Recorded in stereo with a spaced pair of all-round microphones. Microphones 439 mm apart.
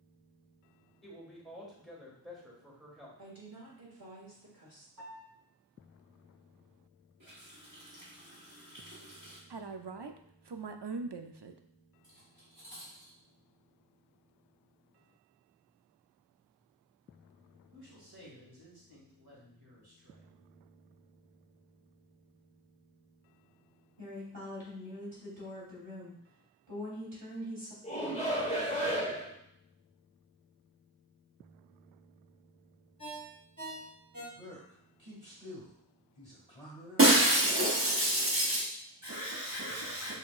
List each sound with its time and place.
1.0 s a woman speaking: centre (ahead or behind), 1.6 m
3.2 s a woman speaking: 50° right (ahead or behind), 1.8 m
5.0 s a piano: 45° right (ahead or behind), 3 m
7.2 s a running tap: 45° right (ahead or behind), 1.5 m
9.5 s a woman speaking: 65° right (ahead or behind), 0.5 m
12.0 s cutlery clinking: 55° right (ahead or behind), 2.0 m
17.7 s a man speaking: 55° right (ahead or behind), 2 m
24.0 s a woman speaking: 45° right (ahead or behind), 3 m
27.8 s a shout: 15° left (ahead or behind), 1.2 m
33.0 s a ringtone: 40° right (ahead or behind), 2.5 m
34.4 s a man speaking: 10° left (ahead or behind), 1.8 m
37.0 s breaking glass: 30° right (ahead or behind), 1.2 m
39.0 s an alarm: 40° right (ahead or behind), 1.7 m